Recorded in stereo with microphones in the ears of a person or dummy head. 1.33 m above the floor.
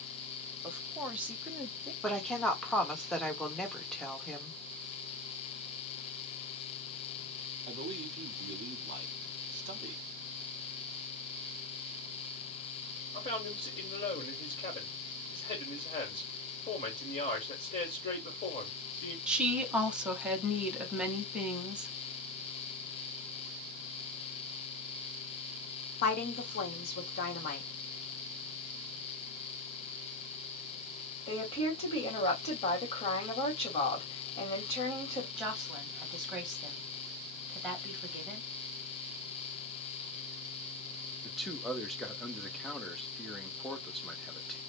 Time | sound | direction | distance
0.6 | a woman speaking | 10° right (ahead or behind) | 0.6 m
2.0 | a woman speaking | 5° left (ahead or behind) | 0.9 m
7.7 | a man speaking | 55° right (ahead or behind) | 0.7 m
13.1 | a man speaking | 30° left (ahead or behind) | 1.2 m
19.3 | a woman speaking | 5° right (ahead or behind) | 0.5 m
26.0 | a woman speaking | 50° left (ahead or behind) | 0.9 m
31.3 | a woman speaking | 30° left (ahead or behind) | 1.2 m
35.4 | a woman speaking | centre (ahead or behind) | 1.1 m
41.2 | a man speaking | centre (ahead or behind) | 0.5 m